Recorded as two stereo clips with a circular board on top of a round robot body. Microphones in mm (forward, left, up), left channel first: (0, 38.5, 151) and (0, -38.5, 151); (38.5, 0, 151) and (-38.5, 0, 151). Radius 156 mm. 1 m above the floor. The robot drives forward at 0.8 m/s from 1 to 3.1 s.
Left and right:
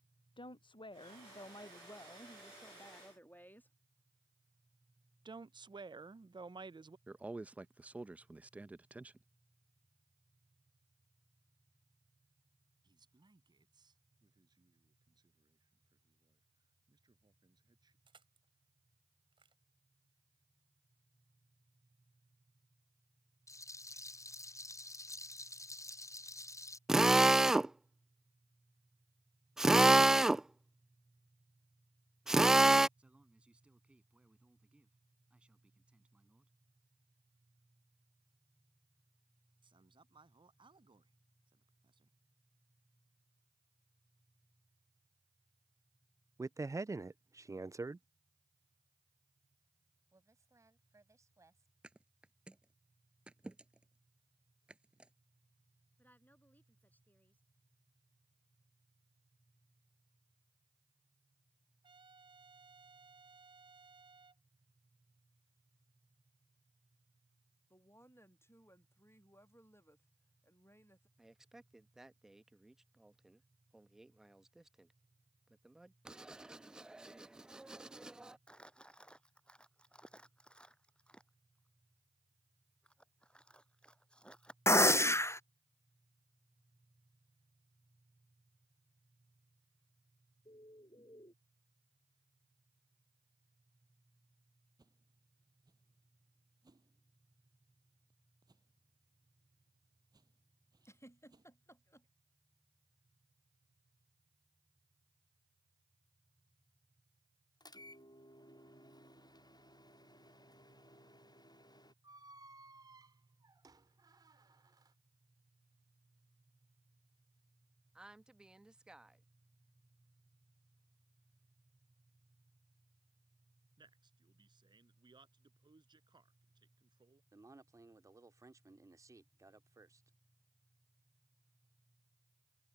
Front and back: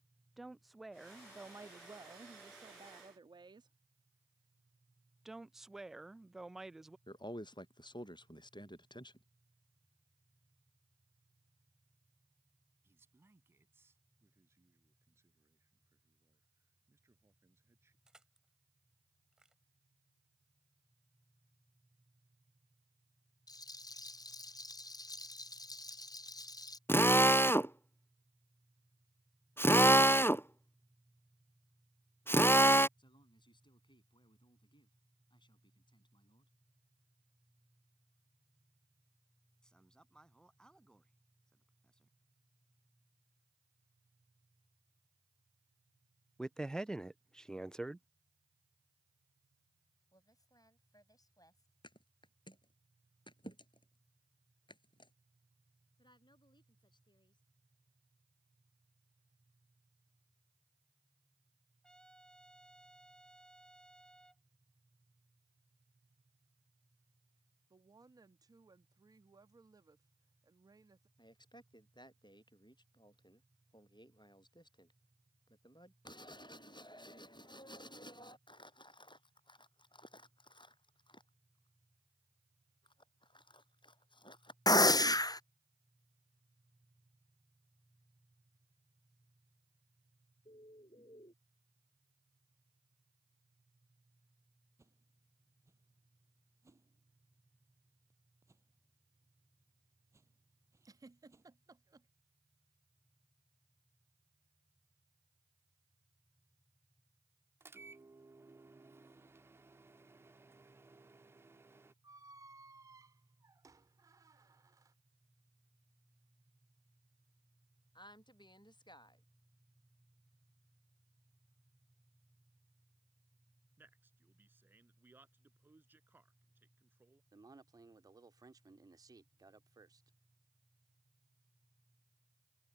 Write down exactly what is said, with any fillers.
Don't swear, though might as well. He was so bad other ways. Don't swear, though might as well. You're always like the soldiers when they stand at attention. His blankets. With his usual consideration for his wife, Mister Hawkins had... So long as you still keep wherewithal to give, I shall be content, my lord. Sums up my whole allegory, said the professor. With the head in it, she answered. Will this land furthest west? But I have no belief in such theories. The one and two and three, whoever liveth and reigneth. I expected that day to reach Dalton, only eight miles distant, but the mud... I'm to be in disguise. Next, you'll be saying that we ought to depose Jakark and take control. The monoplane with the little Frenchman in the seat got up first.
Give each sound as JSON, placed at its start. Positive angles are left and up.
{"t": 0.4, "sound": "a woman speaking", "azimuth_deg": 90}
{"t": 5.2, "sound": "a woman speaking", "azimuth_deg": -95}
{"t": 7.1, "sound": "a man speaking", "azimuth_deg": -20}
{"t": 12.8, "sound": "a man speaking", "azimuth_deg": -120}
{"t": 14.2, "sound": "a man speaking", "azimuth_deg": -125}
{"t": 18.1, "sound": "crushing", "azimuth_deg": -100}
{"t": 23.5, "sound": "a rattle", "azimuth_deg": 40}
{"t": 26.9, "sound": "a drill", "azimuth_deg": -15}
{"t": 33.0, "sound": "a man speaking", "azimuth_deg": -15}
{"t": 39.6, "sound": "a man speaking", "azimuth_deg": -80}
{"t": 46.4, "sound": "a man speaking", "azimuth_deg": -75}
{"t": 50.1, "sound": "a woman speaking", "azimuth_deg": -40}
{"t": 51.8, "sound": "a thud", "azimuth_deg": -15}
{"t": 56.0, "sound": "a woman speaking", "azimuth_deg": 20}
{"t": 61.8, "sound": "a trumpet", "azimuth_deg": -80}
{"t": 67.7, "sound": "a woman speaking", "azimuth_deg": 145}
{"t": 71.2, "sound": "a man speaking", "azimuth_deg": -5}
{"t": 76.0, "sound": "writing", "azimuth_deg": -10}
{"t": 78.5, "sound": "crumpling", "azimuth_deg": 10}
{"t": 84.7, "sound": "a gunshot", "azimuth_deg": 35}
{"t": 90.5, "sound": "a bird", "azimuth_deg": 40}
{"t": 94.8, "sound": "a whoosh", "azimuth_deg": -125}
{"t": 100.8, "sound": "a giggle", "azimuth_deg": 145}
{"t": 107.6, "sound": "a microwave", "azimuth_deg": 120}
{"t": 112.0, "sound": "a squeak", "azimuth_deg": -130}
{"t": 118.0, "sound": "a woman speaking", "azimuth_deg": -10}
{"t": 123.8, "sound": "a man speaking", "azimuth_deg": -115}
{"t": 127.3, "sound": "a man speaking", "azimuth_deg": -140}